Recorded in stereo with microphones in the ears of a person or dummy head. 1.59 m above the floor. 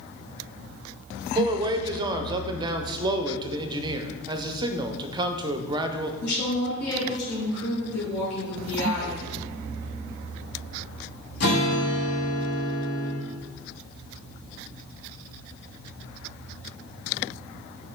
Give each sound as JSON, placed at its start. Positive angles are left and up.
{"t": 1.4, "sound": "a man speaking", "side_deg": -25, "distance_m": 0.6}
{"t": 6.2, "sound": "a woman speaking", "side_deg": 80, "distance_m": 2.5}
{"t": 11.4, "sound": "a guitar", "side_deg": 55, "distance_m": 2.0}